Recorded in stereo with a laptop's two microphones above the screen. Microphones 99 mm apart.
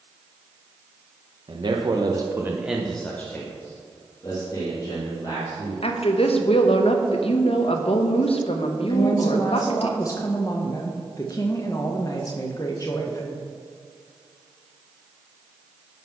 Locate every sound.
1.5 s a man speaking: 50° right (ahead or behind), 1.0 m; by 5.7 s 40° left (ahead or behind), 2.5 m
5.8 s a woman speaking: 70° left (ahead or behind), 0.9 m
8.9 s a woman speaking: 35° left (ahead or behind), 0.8 m